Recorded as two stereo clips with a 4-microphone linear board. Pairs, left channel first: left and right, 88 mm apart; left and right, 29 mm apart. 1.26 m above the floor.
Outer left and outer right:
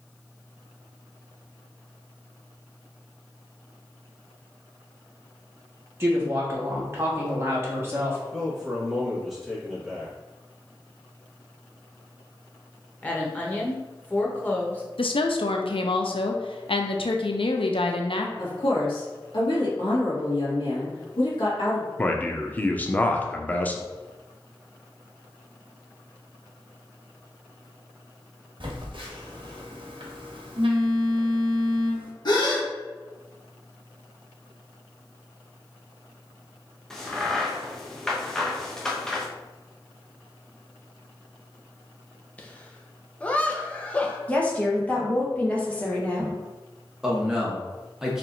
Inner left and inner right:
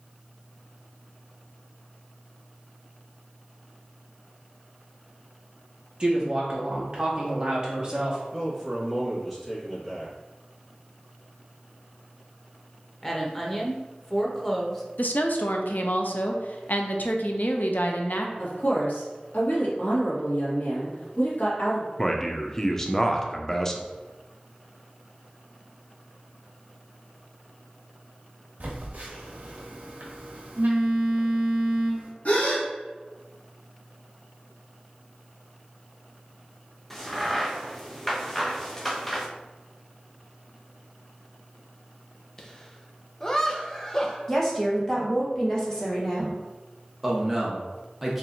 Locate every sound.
6.0 s a woman speaking: 30° right (ahead or behind), 1.4 m
8.3 s a man speaking: centre (ahead or behind), 1.7 m
13.0 s a woman speaking: 15° left (ahead or behind), 0.8 m
15.0 s a woman speaking: 75° left (ahead or behind), 0.6 m
18.4 s a woman speaking: 75° left (ahead or behind), 1.8 m
22.0 s a man speaking: 20° left (ahead or behind), 0.6 m
28.6 s a phone buzzing: 70° right (ahead or behind), 1.0 m
32.2 s a gasp: 55° left (ahead or behind), 1.2 m
36.9 s a crack: 5° left (ahead or behind), 0.7 m
42.4 s laughter: 15° left (ahead or behind), 0.8 m
44.3 s a woman speaking: 15° left (ahead or behind), 1.3 m
47.0 s a man speaking: 5° right (ahead or behind), 0.8 m